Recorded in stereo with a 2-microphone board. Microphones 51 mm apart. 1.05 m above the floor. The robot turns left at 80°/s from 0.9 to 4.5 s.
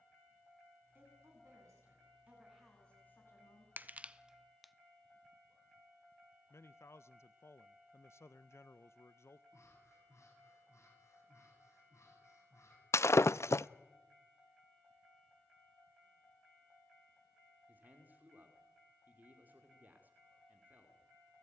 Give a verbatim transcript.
If a barrister ever has such a moment. Many thousands had fallen, and the Southern generals were exultant. His hands flew up. He gave a sort of gasp and fell.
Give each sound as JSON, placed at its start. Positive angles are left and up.
{"t": 0.9, "sound": "a woman speaking", "azimuth_deg": -50, "distance_m": 9.0}
{"t": 3.8, "sound": "crushing", "side_deg": -35, "distance_m": 0.7}
{"t": 6.5, "sound": "a man speaking", "side_deg": 60, "distance_m": 0.5}
{"t": 9.5, "sound": "breathing", "side_deg": 65, "distance_m": 6.0}
{"t": 12.9, "sound": "breaking glass", "side_deg": 65, "distance_m": 0.5}
{"t": 17.7, "sound": "a man speaking", "side_deg": -35, "distance_m": 2.5}